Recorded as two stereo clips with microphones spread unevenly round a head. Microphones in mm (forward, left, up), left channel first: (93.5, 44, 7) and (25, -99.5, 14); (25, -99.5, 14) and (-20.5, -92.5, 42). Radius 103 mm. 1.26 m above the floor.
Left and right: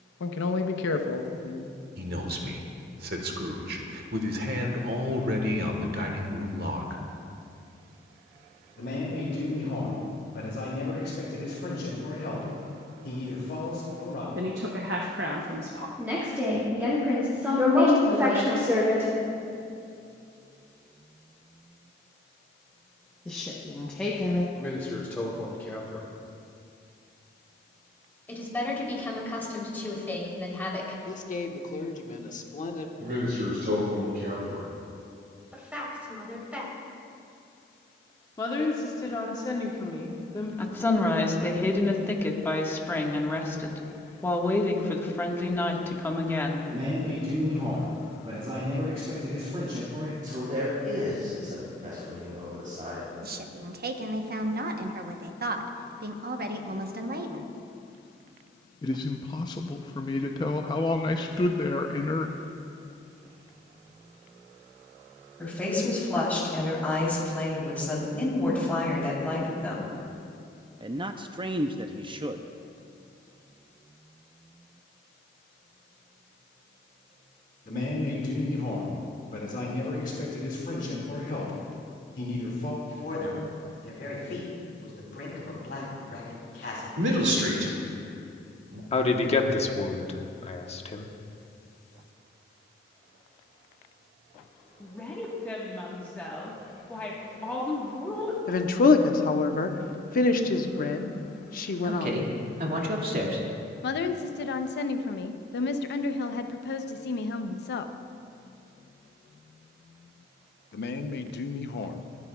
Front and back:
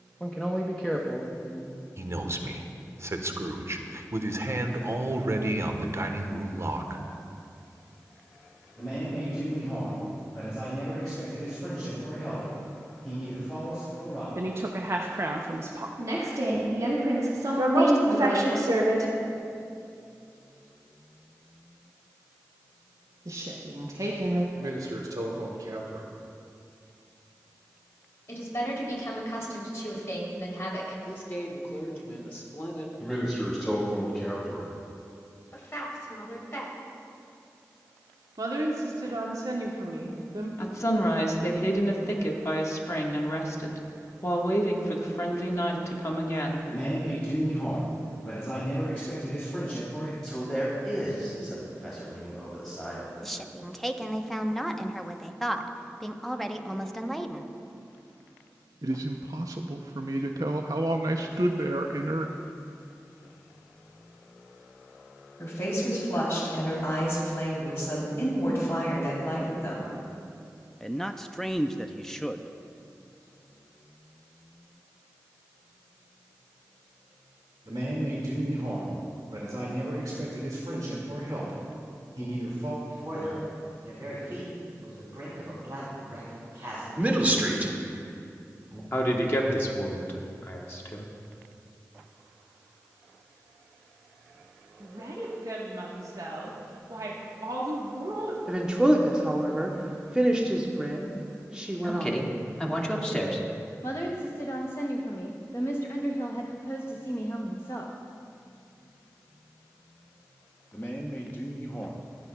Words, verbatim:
One can only be careful. He knows me, said Scrooge, with his hand already on the dining-room lock. The man may do me harm, but as I never expected his friendship or help, he neither follows nor runs. Then he took a half-crown from his pocket. Next day the young prince saw the Your most queen affectionate servant. The ship being taken. Minister's telephone Catherine. It is better to become accustomed to a thing than havoc. This gave the clergyman a splendid... The minister's telephone Catherine. Facts, mother, facts. Mother insisted on sending for me. At sunrise they hid in a thicket by a spring and rested, while waiting for the friendly night to come again. The man may do me harm, but as I never expected his friendship or... So there is, said the professor, leaning over the side. The ship being taken, they found not in her what they thought, being already almost unladen. It is impossible for me to tell how long I stood there inert. Her face was flushed, and her eyes flamed with some inward fire that lightened them. And not strange that he should. The man may do me harm, but as I never expected his friendship or help, he neither fought nor them. Their very feet was the brink of a black, ragged chasm. Middle Street. How did he get this wound? I asked him. Ready, fair mademoiselle. Why, all the world... The ventriloquist, however, finished his grin. She went on. Kitty, I want you upstairs. Mother insisted on sending for me, though Mister Underhill had proposed to see me home himself. The man may do me harm,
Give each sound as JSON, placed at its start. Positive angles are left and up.
{"t": 0.2, "sound": "a man speaking", "azimuth_deg": 80, "distance_m": 0.9}
{"t": 2.0, "sound": "a man speaking", "azimuth_deg": -145, "distance_m": 1.3}
{"t": 8.8, "sound": "a man speaking", "azimuth_deg": 60, "distance_m": 2.5}
{"t": 14.3, "sound": "a woman speaking", "azimuth_deg": -155, "distance_m": 0.7}
{"t": 16.0, "sound": "a woman speaking", "azimuth_deg": 160, "distance_m": 1.9}
{"t": 17.6, "sound": "a woman speaking", "azimuth_deg": 165, "distance_m": 1.7}
{"t": 23.2, "sound": "a woman speaking", "azimuth_deg": 150, "distance_m": 0.8}
{"t": 24.6, "sound": "a man speaking", "azimuth_deg": 145, "distance_m": 1.3}
{"t": 28.3, "sound": "a woman speaking", "azimuth_deg": -15, "distance_m": 3.5}
{"t": 31.1, "sound": "a woman speaking", "azimuth_deg": 25, "distance_m": 1.4}
{"t": 33.0, "sound": "a man speaking", "azimuth_deg": -90, "distance_m": 5.0}
{"t": 35.5, "sound": "a woman speaking", "azimuth_deg": -35, "distance_m": 4.0}
{"t": 38.4, "sound": "a woman speaking", "azimuth_deg": 135, "distance_m": 1.0}
{"t": 40.6, "sound": "a woman speaking", "azimuth_deg": -10, "distance_m": 1.6}
{"t": 46.7, "sound": "a man speaking", "azimuth_deg": -60, "distance_m": 2.5}
{"t": 50.2, "sound": "a man speaking", "azimuth_deg": -80, "distance_m": 2.5}
{"t": 53.2, "sound": "a woman speaking", "azimuth_deg": -90, "distance_m": 1.1}
{"t": 58.8, "sound": "a man speaking", "azimuth_deg": 135, "distance_m": 0.5}
{"t": 65.4, "sound": "a woman speaking", "azimuth_deg": -15, "distance_m": 3.5}
{"t": 70.8, "sound": "a man speaking", "azimuth_deg": -60, "distance_m": 0.5}
{"t": 77.7, "sound": "a man speaking", "azimuth_deg": 120, "distance_m": 2.0}
{"t": 82.9, "sound": "a man speaking", "azimuth_deg": 105, "distance_m": 3.0}
{"t": 87.0, "sound": "a man speaking", "azimuth_deg": -125, "distance_m": 2.0}
{"t": 88.9, "sound": "a man speaking", "azimuth_deg": 15, "distance_m": 1.2}
{"t": 94.8, "sound": "a woman speaking", "azimuth_deg": 145, "distance_m": 1.3}
{"t": 98.5, "sound": "a woman speaking", "azimuth_deg": 70, "distance_m": 0.8}
{"t": 101.8, "sound": "a man speaking", "azimuth_deg": -85, "distance_m": 2.0}
{"t": 103.8, "sound": "a woman speaking", "azimuth_deg": 55, "distance_m": 0.7}
{"t": 110.7, "sound": "a man speaking", "azimuth_deg": 55, "distance_m": 0.8}